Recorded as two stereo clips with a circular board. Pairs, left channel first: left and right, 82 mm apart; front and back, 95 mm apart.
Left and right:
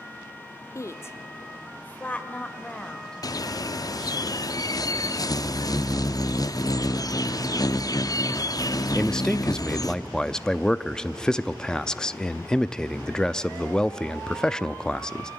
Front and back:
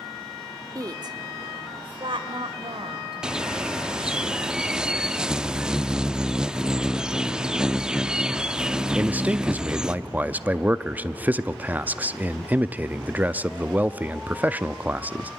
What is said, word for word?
Eat. Flat, not round. A mistake is made likewise by workers in physical tasks in imitating the dress of the wealthy and professional classes.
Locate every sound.
0.8 s a woman speaking: 135° left, 1.2 m; by 4.2 s 170° left, 3.5 m
3.2 s a bird: 100° left, 0.6 m
8.9 s a man speaking: 155° left, 0.5 m